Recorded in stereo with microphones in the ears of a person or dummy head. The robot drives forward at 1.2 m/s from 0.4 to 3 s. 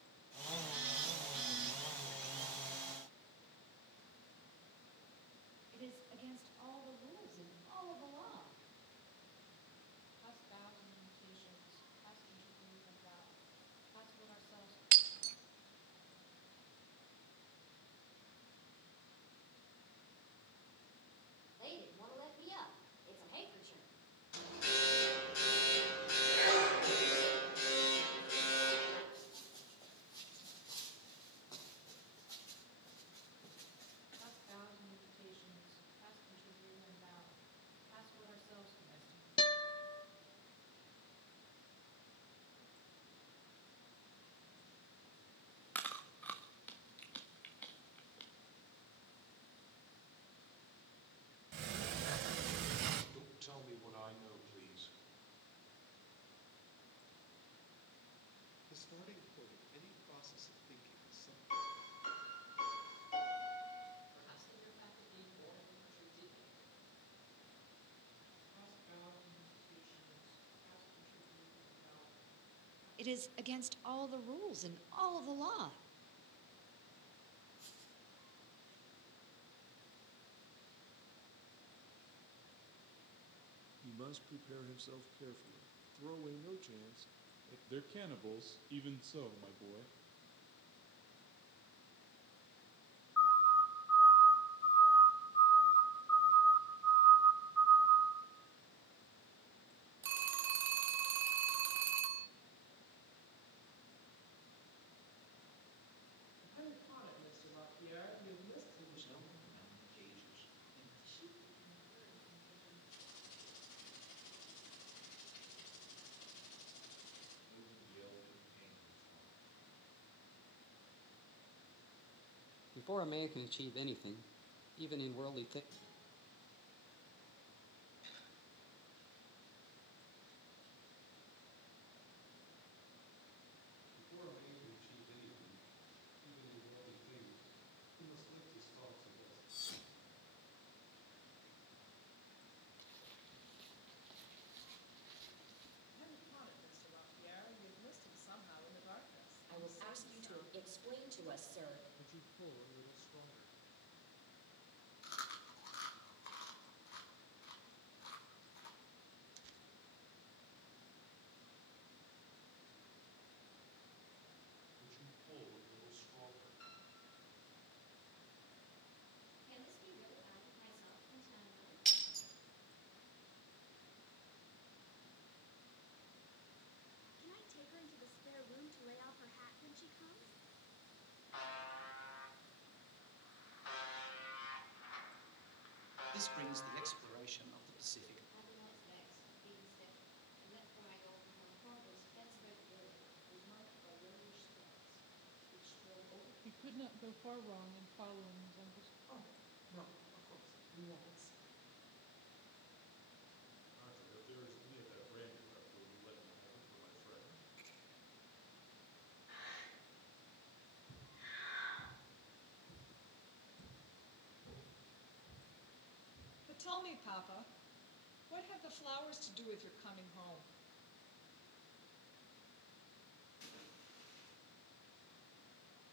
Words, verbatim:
It is against all the rules and all of the law. Us vows and invitations, us interviews and vows, us with ourselves. They didn't want to let me up. It's a handkerchief. Us vows and invitations, us interviews and vows, us with ourselves. Tell me what I know, please. The starting point of any process of thinking is something. Perhaps the mere fact of being born in the country did make it. It is against all the rules and all of the law. He must prepare himself carefully. Throw away no chance. If they're cannibals, even so, my boy. Very quiet, Mister Lapierre. You have missed him. There's no one around the cages. Before a man can achieve anything, even in worldly things, before a man can achieve anything, even in worldly things, he must lift his thoughts above. Very quiet, Mister Lapierre. You have missed him somehow in the darkness. I will ask you to explain to us, sir. Would you pull a little stronger? Would you pull a little stronger? Can this be really I, myself, and Tanner? Can I take her into the spare room to lay out her hat when she comes? This brings the exploration of the Pacific. We could not go far wrong in following his uncle's. Oh, no, of course. Yes. Arthur, if there is any of that brandy left, will you let me have it for my friend? But tell me, Papa, what have the flowers to do with your coming home?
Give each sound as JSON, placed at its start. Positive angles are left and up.
{"t": 0.7, "sound": "a phone buzzing", "side_deg": -5, "distance_m": 1.2}
{"t": 5.7, "sound": "a woman speaking", "side_deg": -30, "distance_m": 7.0}
{"t": 10.2, "sound": "a woman speaking", "side_deg": 20, "distance_m": 2.0}
{"t": 14.9, "sound": "breaking glass", "side_deg": -35, "distance_m": 0.6}
{"t": 21.6, "sound": "a woman speaking", "side_deg": 20, "distance_m": 3.5}
{"t": 24.3, "sound": "an alarm", "side_deg": 85, "distance_m": 5.5}
{"t": 29.1, "sound": "running footsteps", "side_deg": 20, "distance_m": 5.5}
{"t": 34.2, "sound": "a woman speaking", "side_deg": -10, "distance_m": 6.5}
{"t": 39.4, "sound": "a guitar", "side_deg": 20, "distance_m": 0.7}
{"t": 45.8, "sound": "chewing", "side_deg": 5, "distance_m": 1.2}
{"t": 51.5, "sound": "a sliding door", "side_deg": -45, "distance_m": 1.3}
{"t": 53.1, "sound": "a woman speaking", "side_deg": 0, "distance_m": 4.0}
{"t": 58.7, "sound": "a man speaking", "side_deg": 45, "distance_m": 1.9}
{"t": 61.5, "sound": "a piano", "side_deg": 35, "distance_m": 2.0}
{"t": 64.1, "sound": "a man speaking", "side_deg": 70, "distance_m": 8.5}
{"t": 68.5, "sound": "a woman speaking", "side_deg": 60, "distance_m": 9.5}
{"t": 73.0, "sound": "a woman speaking", "side_deg": -35, "distance_m": 0.6}
{"t": 77.6, "sound": "writing", "side_deg": 30, "distance_m": 9.5}
{"t": 83.8, "sound": "a man speaking", "side_deg": -30, "distance_m": 0.7}
{"t": 87.7, "sound": "a man speaking", "side_deg": -25, "distance_m": 0.7}
{"t": 93.2, "sound": "a siren", "side_deg": 85, "distance_m": 3.0}
{"t": 100.0, "sound": "a phone ringing", "side_deg": -10, "distance_m": 0.9}
{"t": 106.4, "sound": "a woman speaking", "side_deg": 75, "distance_m": 4.0}
{"t": 108.8, "sound": "a man speaking", "side_deg": 40, "distance_m": 8.0}
{"t": 111.0, "sound": "a woman speaking", "side_deg": 5, "distance_m": 5.0}
{"t": 112.9, "sound": "typing on a keyboard", "side_deg": 80, "distance_m": 5.0}
{"t": 117.5, "sound": "a man speaking", "side_deg": 80, "distance_m": 8.5}
{"t": 122.8, "sound": "a man speaking", "side_deg": 25, "distance_m": 0.5}
{"t": 125.7, "sound": "a guitar", "side_deg": 70, "distance_m": 6.0}
{"t": 128.0, "sound": "cutlery clinking", "side_deg": 55, "distance_m": 5.0}
{"t": 134.0, "sound": "a man speaking", "side_deg": 80, "distance_m": 3.5}
{"t": 139.5, "sound": "a thud", "side_deg": 65, "distance_m": 1.5}
{"t": 142.8, "sound": "footsteps", "side_deg": 15, "distance_m": 2.0}
{"t": 145.9, "sound": "a woman speaking", "side_deg": 45, "distance_m": 1.5}
{"t": 149.5, "sound": "a woman speaking", "side_deg": -65, "distance_m": 3.5}
{"t": 152.0, "sound": "a man speaking", "side_deg": 65, "distance_m": 0.8}
{"t": 155.0, "sound": "chewing", "side_deg": 50, "distance_m": 1.5}
{"t": 159.4, "sound": "tearing paper", "side_deg": -55, "distance_m": 0.7}
{"t": 164.8, "sound": "a man speaking", "side_deg": -40, "distance_m": 7.0}
{"t": 166.6, "sound": "a piano", "side_deg": 85, "distance_m": 7.5}
{"t": 169.5, "sound": "a woman speaking", "side_deg": 45, "distance_m": 8.0}
{"t": 171.8, "sound": "breaking glass", "side_deg": 0, "distance_m": 5.0}
{"t": 177.2, "sound": "a woman speaking", "side_deg": 50, "distance_m": 0.9}
{"t": 181.3, "sound": "a buzzer", "side_deg": 65, "distance_m": 2.5}
{"t": 186.1, "sound": "a man speaking", "side_deg": -80, "distance_m": 2.0}
{"t": 188.3, "sound": "a woman speaking", "side_deg": 50, "distance_m": 5.5}
{"t": 191.6, "sound": "a woman speaking", "side_deg": 20, "distance_m": 10.0}
{"t": 196.4, "sound": "a woman speaking", "side_deg": -30, "distance_m": 0.6}
{"t": 199.1, "sound": "a woman speaking", "side_deg": 15, "distance_m": 5.5}
{"t": 203.8, "sound": "a man speaking", "side_deg": 85, "distance_m": 3.0}
{"t": 207.6, "sound": "a finger snap", "side_deg": 20, "distance_m": 9.5}
{"t": 209.3, "sound": "breathing", "side_deg": 85, "distance_m": 6.0}
{"t": 210.9, "sound": "footsteps", "side_deg": 70, "distance_m": 7.5}
{"t": 216.5, "sound": "a woman speaking", "side_deg": 30, "distance_m": 1.3}
{"t": 223.4, "sound": "a splash", "side_deg": 85, "distance_m": 4.5}